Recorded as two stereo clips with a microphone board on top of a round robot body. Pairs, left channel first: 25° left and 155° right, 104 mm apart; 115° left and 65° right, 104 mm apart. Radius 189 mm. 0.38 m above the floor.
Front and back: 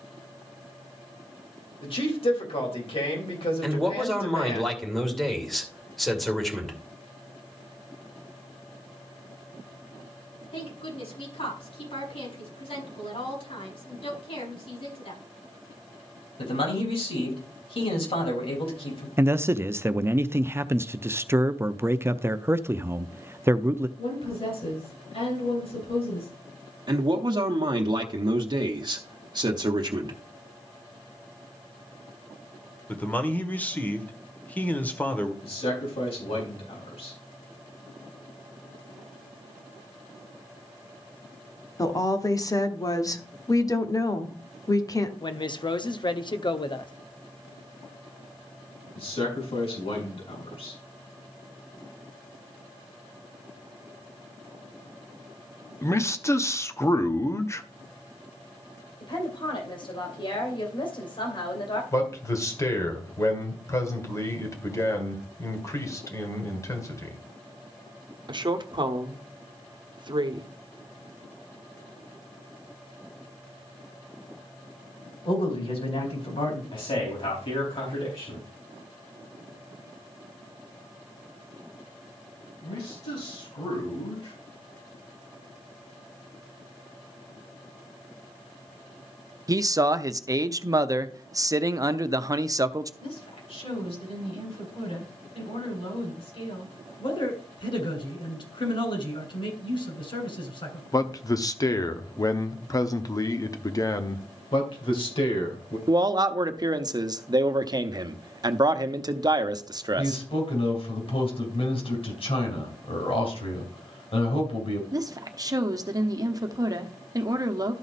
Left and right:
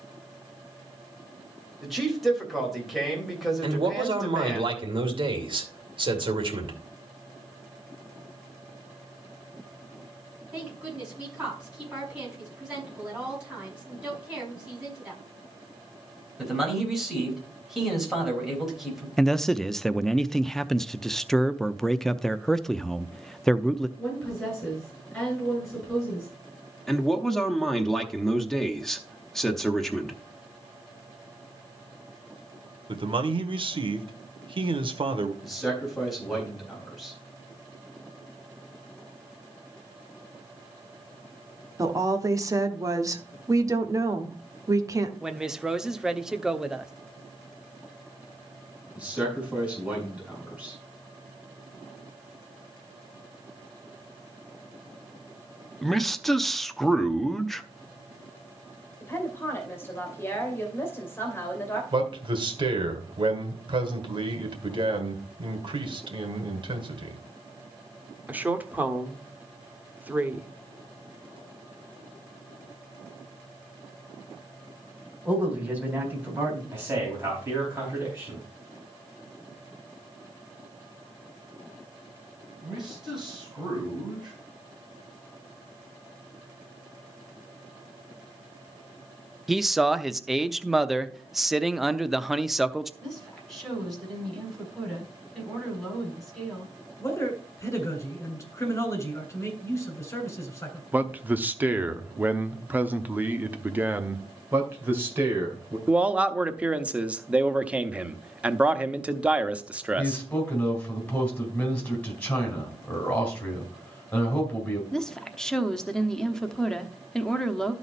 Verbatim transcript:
The chief difficulty came because of And Japan's what was our demand. mind like in those days, said Sir Richmond. Thank goodness we cooks keep our pantries presentable at all times and don't care who sees into them. With the money he received, he and his father were able to keep from... And thus it is that when anything happens to disturb or break up their earthly home, their rootless... One possesses, and one supposes. And what was our mind like in those days, said Sir Richmond. With the money he received, he and his father... His sacrifice lightened ours. So all they said was, we don't know. We can't... When Miss Rose is ready to go with us. His sacrifice lightened ours. Mister Scrooge? Depend upon it, Mister Lapierre, you've missed him somehow in the dark. But the stare, when presently it began, increased in intensity. A short poem, three. Ogilvy has been acting for Martin. I say, without fear of contradiction. Mister Scrooge? He saw his aged mother sitting under the honeysuckle. This fact shows that in the Anthropoda, an order low in the scale, whether pedagogy and criminology are to make use of the services of psycho. But the stare, when presently it began, but the stare. To all outward appearances, they overcame him, and brought him into direst distress. He is spoken of for the post of minister to China, or Austria, and I hope will be a... This fact shows that in the Anthropoda, an order low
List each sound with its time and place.
1.8 s a man speaking: 20° left, 3.5 m
3.6 s a man speaking: 65° right, 2.5 m
10.5 s a woman speaking: 10° left, 5.5 m
16.4 s a man speaking: 20° left, 4 m
19.2 s a man speaking: 165° right, 0.8 m
24.0 s a woman speaking: 30° left, 7 m
26.9 s a man speaking: 160° right, 1.1 m
32.9 s a man speaking: 50° right, 1.7 m
35.4 s a man speaking: 20° left, 4 m
41.8 s a woman speaking: 20° right, 1.5 m
45.2 s a woman speaking: 15° left, 1.1 m
49.0 s a man speaking: 10° left, 4.5 m
55.8 s a man speaking: 25° left, 1.2 m
59.0 s a woman speaking: 50° left, 3 m
61.9 s a man speaking: 35° right, 2.5 m
68.3 s a woman speaking: 135° right, 1.2 m
75.2 s a man speaking: 5° left, 3.5 m
76.7 s a man speaking: straight ahead, 4 m
82.6 s a man speaking: 20° left, 4 m
89.5 s a man speaking: 155° right, 0.8 m
93.0 s a woman speaking: 25° left, 5.5 m
97.0 s a man speaking: 50° left, 3 m
100.9 s a man speaking: 5° right, 1.2 m
104.5 s a man speaking: straight ahead, 3 m
105.9 s a man speaking: 140° right, 1.1 m
110.0 s a man speaking: 40° left, 4 m
114.9 s a woman speaking: 165° right, 1.3 m